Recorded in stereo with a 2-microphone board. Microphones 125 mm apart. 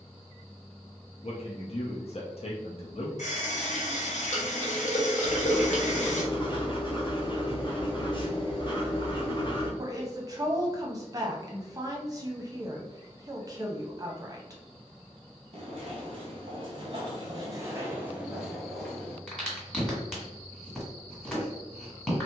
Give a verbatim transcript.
What can you do except take them to Liverpool? For if the troll comes back and finds you here, he'll kill you outright.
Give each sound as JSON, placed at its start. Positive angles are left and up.
{"t": 1.2, "sound": "a man speaking", "side_deg": 55, "distance_m": 0.6}
{"t": 3.2, "sound": "a running tap", "side_deg": 80, "distance_m": 1.1}
{"t": 5.2, "sound": "writing", "side_deg": 40, "distance_m": 0.9}
{"t": 9.8, "sound": "a woman speaking", "side_deg": -30, "distance_m": 0.7}
{"t": 15.5, "sound": "footsteps", "side_deg": -45, "distance_m": 1.5}
{"t": 19.3, "sound": "a crack", "side_deg": 0, "distance_m": 1.7}